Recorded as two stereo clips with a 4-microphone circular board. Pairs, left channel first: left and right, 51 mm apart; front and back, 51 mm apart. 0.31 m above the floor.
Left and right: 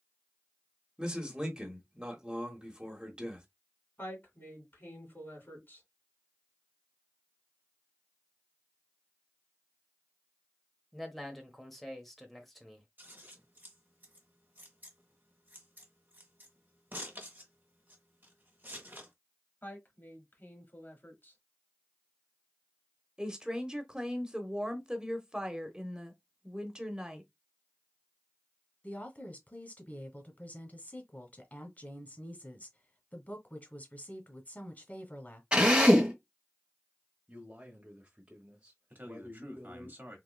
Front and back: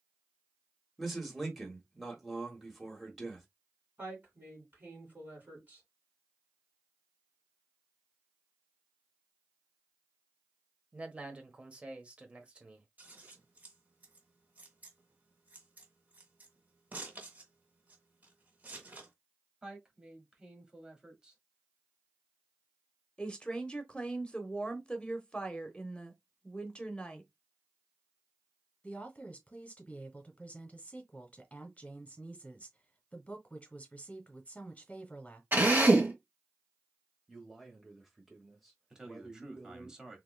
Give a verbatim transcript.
Missus Lincoln, not long before her death. Ike made painful efforts. Ned Land and Conseil stood next to me. Ike made painful efforts. A stranger claims the warmth of your fire in the winter night. The author is pleased to be able to present a sequel to Aunt Jane's Nieces, the book which was received with so much favor last. You lie under their forgiveness. To tell you the truth, I'm sorry.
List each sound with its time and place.
1.0 s a man speaking: 95° right, 1.5 m
4.0 s a woman speaking: 135° left, 2.5 m
10.9 s a man speaking: 175° left, 1.1 m
13.0 s scissors: 130° right, 1.7 m
19.6 s a woman speaking: 115° left, 1.3 m
23.2 s a woman speaking: 40° right, 0.9 m
28.8 s a woman speaking: 50° left, 1.2 m
35.5 s a drill: 155° right, 1.3 m
37.3 s a man speaking: 100° right, 1.0 m
38.9 s a man speaking: 110° right, 1.3 m